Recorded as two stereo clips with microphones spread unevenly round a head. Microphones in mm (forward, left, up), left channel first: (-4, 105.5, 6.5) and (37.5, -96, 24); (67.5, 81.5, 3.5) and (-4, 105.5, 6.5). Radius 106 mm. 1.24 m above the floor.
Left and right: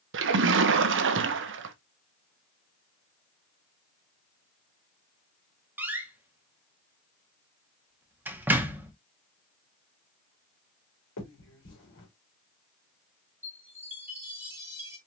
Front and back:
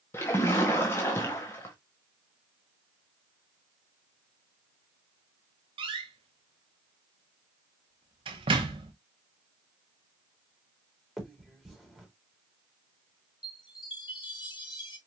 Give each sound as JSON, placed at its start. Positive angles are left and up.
{"t": 0.1, "sound": "a splash", "azimuth_deg": -75, "distance_m": 0.8}
{"t": 5.8, "sound": "a door slam", "azimuth_deg": -160, "distance_m": 0.8}
{"t": 11.2, "sound": "a finger snap", "azimuth_deg": 70, "distance_m": 3.0}
{"t": 13.4, "sound": "a chime", "azimuth_deg": 0, "distance_m": 2.5}